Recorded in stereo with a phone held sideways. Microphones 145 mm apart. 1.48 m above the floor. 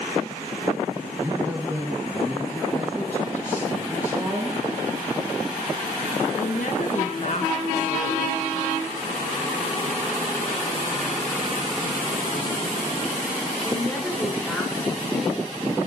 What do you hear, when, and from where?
1.2 s a man speaking: 20° right (ahead or behind), 1.8 m
6.4 s a woman speaking: 60° left (ahead or behind), 1.2 m
13.6 s a woman speaking: 5° left (ahead or behind), 5 m